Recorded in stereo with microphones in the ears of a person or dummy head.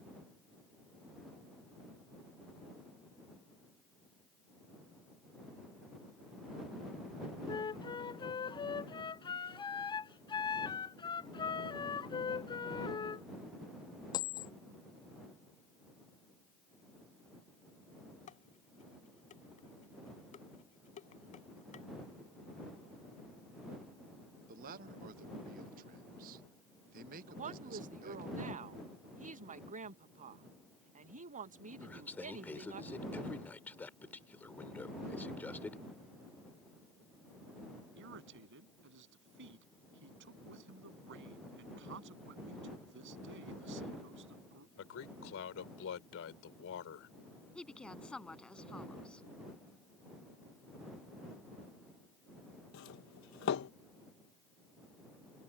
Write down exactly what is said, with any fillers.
One who is the Earl now, he's my grandpapa, and he wants me to Perhaps do anything. Perhaps then he pays a visit every night to that particular window, I suggested. Irritated at his defeat, he took with him the rain, and consequently to this day the seacoast of Peru. A great cloud of blood dyed the water. He began somewhat as follows.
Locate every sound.
7.5 s a flute: 25° left (ahead or behind)
14.1 s a dropped coin: 20° left (ahead or behind)
18.3 s dishes clattering: 40° left (ahead or behind)
24.5 s a man speaking: 45° right (ahead or behind)
27.3 s a woman speaking: 40° right (ahead or behind)
31.8 s a man speaking: 10° left (ahead or behind)
38.0 s a man speaking: 65° right (ahead or behind)
44.8 s a man speaking: 75° left (ahead or behind)
47.5 s a woman speaking: 5° left (ahead or behind)
52.7 s a doorbell: 70° left (ahead or behind)